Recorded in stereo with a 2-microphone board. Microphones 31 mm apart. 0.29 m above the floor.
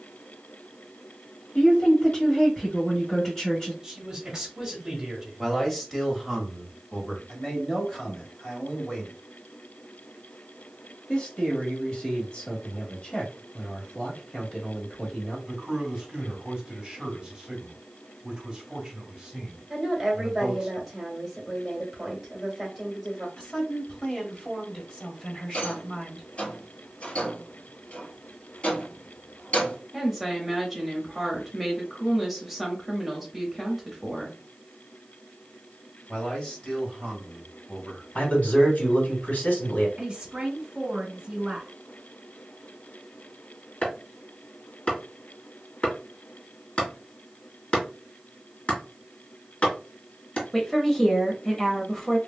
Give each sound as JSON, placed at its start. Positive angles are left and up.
{"t": 1.6, "sound": "a woman speaking", "side_deg": 25, "distance_m": 1.7}
{"t": 3.8, "sound": "a man speaking", "side_deg": -20, "distance_m": 1.6}
{"t": 5.4, "sound": "a man speaking", "side_deg": 10, "distance_m": 1.1}
{"t": 7.3, "sound": "a man speaking", "side_deg": 25, "distance_m": 1.3}
{"t": 11.1, "sound": "a man speaking", "side_deg": 25, "distance_m": 1.5}
{"t": 15.5, "sound": "a man speaking", "side_deg": -25, "distance_m": 1.3}
{"t": 19.7, "sound": "a woman speaking", "side_deg": -5, "distance_m": 1.6}
{"t": 23.4, "sound": "a woman speaking", "side_deg": 30, "distance_m": 1.2}
{"t": 25.5, "sound": "a rattle", "side_deg": 45, "distance_m": 1.3}
{"t": 29.9, "sound": "a woman speaking", "side_deg": -5, "distance_m": 1.1}
{"t": 36.1, "sound": "a man speaking", "side_deg": 30, "distance_m": 1.6}
{"t": 38.1, "sound": "a man speaking", "side_deg": 60, "distance_m": 1.8}
{"t": 40.0, "sound": "a woman speaking", "side_deg": -30, "distance_m": 1.1}
{"t": 43.8, "sound": "chopping", "side_deg": 40, "distance_m": 1.5}
{"t": 50.5, "sound": "a woman speaking", "side_deg": 10, "distance_m": 0.9}